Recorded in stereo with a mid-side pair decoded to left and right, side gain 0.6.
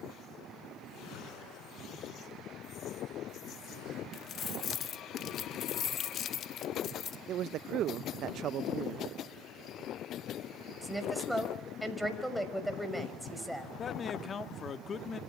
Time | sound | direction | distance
0.9 | a whoosh | 70° left | 9.5 m
4.1 | keys jangling | 50° left | 1.1 m
7.3 | a man speaking | 55° right | 0.5 m
10.8 | a woman speaking | straight ahead | 6 m
13.8 | a man speaking | 35° left | 1.7 m